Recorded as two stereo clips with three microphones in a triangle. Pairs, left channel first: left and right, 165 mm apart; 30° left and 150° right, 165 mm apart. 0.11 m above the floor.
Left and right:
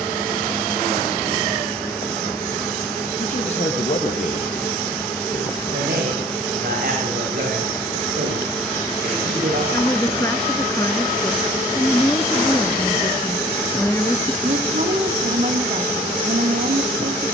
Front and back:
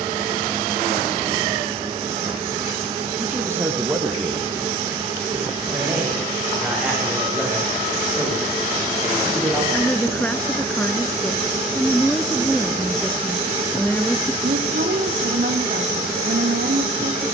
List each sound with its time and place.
3.2 s a man speaking: 135° left, 4 m
5.7 s a man speaking: 70° right, 9.5 m
9.7 s a woman speaking: 90° left, 1.3 m
14.4 s a woman speaking: 130° right, 4.5 m